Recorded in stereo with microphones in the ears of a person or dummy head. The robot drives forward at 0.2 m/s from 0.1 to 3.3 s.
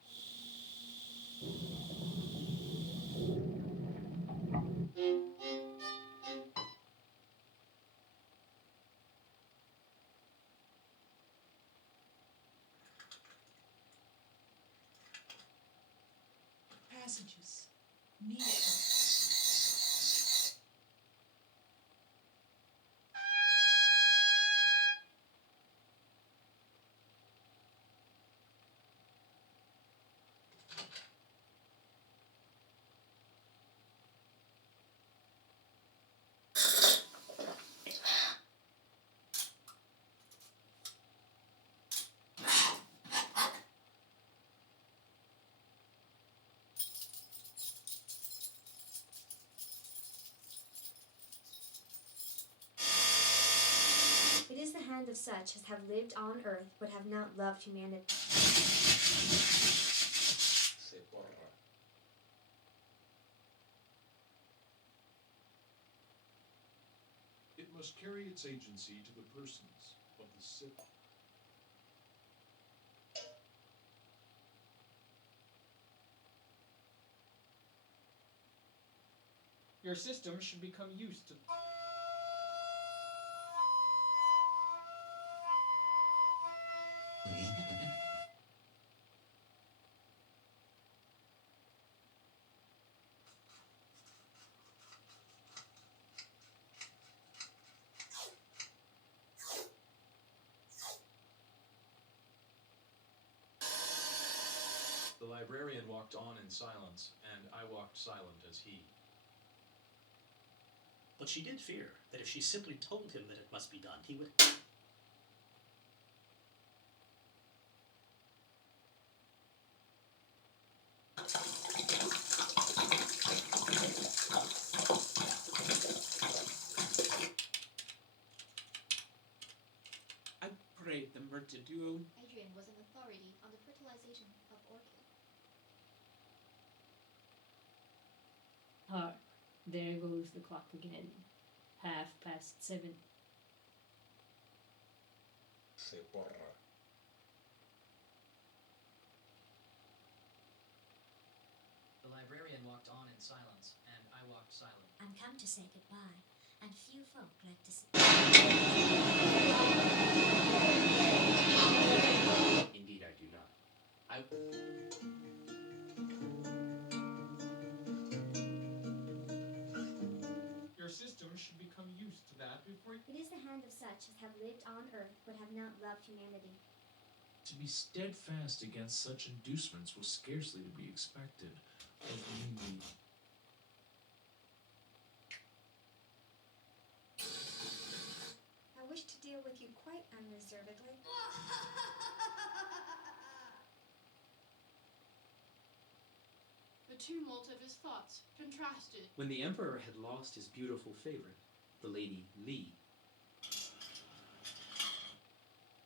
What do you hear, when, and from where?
1.4 s breathing: 30° right (ahead or behind), 1.1 m; by 4.8 s 45° right (ahead or behind), 0.8 m
5.0 s a violin: 60° right (ahead or behind), 0.8 m
6.6 s a piano: 10° left (ahead or behind), 1.4 m
12.7 s crumpling: 5° left (ahead or behind), 1.4 m
16.9 s a woman speaking: 45° right (ahead or behind), 0.9 m
18.4 s writing: 25° right (ahead or behind), 0.7 m
23.1 s a trumpet: 65° right (ahead or behind), 0.6 m
30.5 s a microwave: 5° right (ahead or behind), 1.5 m
36.5 s a gasp: 70° right (ahead or behind), 0.9 m
39.3 s a camera shutter: 55° right (ahead or behind), 1.4 m
42.4 s writing: 60° right (ahead or behind), 2.0 m
46.8 s keys jangling: 35° left (ahead or behind), 0.5 m
52.8 s a drill: 40° right (ahead or behind), 1.4 m
54.5 s a woman speaking: 15° right (ahead or behind), 0.6 m
58.1 s crumpling: 20° right (ahead or behind), 1.4 m
60.8 s a man speaking: 50° right (ahead or behind), 0.9 m
67.6 s a man speaking: 10° right (ahead or behind), 1.4 m
70.8 s a clink: 40° right (ahead or behind), 0.6 m
73.2 s a cowbell: 55° right (ahead or behind), 1.7 m
79.8 s a woman speaking: 10° right (ahead or behind), 0.8 m
81.5 s a flute: 50° left (ahead or behind), 0.8 m
87.2 s breathing: 50° right (ahead or behind), 0.6 m
93.3 s scissors: 20° right (ahead or behind), 1.4 m
98.1 s tape being pulled: 60° right (ahead or behind), 0.9 m
103.6 s sawing: 80° right, 0.7 m
105.2 s a man speaking: 5° right (ahead or behind), 1.4 m
111.2 s a man speaking: 85° right, 0.9 m
114.4 s a clap: 20° right (ahead or behind), 0.6 m
121.2 s a splash: 45° left (ahead or behind), 0.5 m
127.4 s typing on a keyboard: 40° right (ahead or behind), 0.5 m
130.4 s a woman speaking: 60° right (ahead or behind), 0.7 m
132.2 s a woman speaking: 20° right (ahead or behind), 1.1 m
138.9 s a woman speaking: 25° right (ahead or behind), 0.7 m
145.8 s a man speaking: 60° left (ahead or behind), 0.6 m
152.0 s a man speaking: 70° right (ahead or behind), 1.2 m
155.0 s a woman speaking: 30° right (ahead or behind), 0.9 m
157.9 s an alarm: 10° right (ahead or behind), 0.5 m
162.7 s a man speaking: 15° right (ahead or behind), 1.5 m
164.3 s a guitar: centre (ahead or behind), 1.4 m
170.8 s a woman speaking: 70° right (ahead or behind), 1.7 m
173.1 s a woman speaking: 25° right (ahead or behind), 1.1 m
177.4 s a man speaking: 45° right (ahead or behind), 1.5 m
181.8 s tape being pulled: 5° right (ahead or behind), 1.3 m
185.3 s a finger snap: 10° right (ahead or behind), 0.9 m
187.2 s boiling: 25° right (ahead or behind), 1.5 m
188.8 s a woman speaking: 25° right (ahead or behind), 0.8 m
191.0 s laughter: 45° left (ahead or behind), 0.5 m
196.9 s a woman speaking: 75° right (ahead or behind), 1.1 m
199.2 s a man speaking: 10° right (ahead or behind), 0.6 m
203.4 s a dropped coin: 5° left (ahead or behind), 1.6 m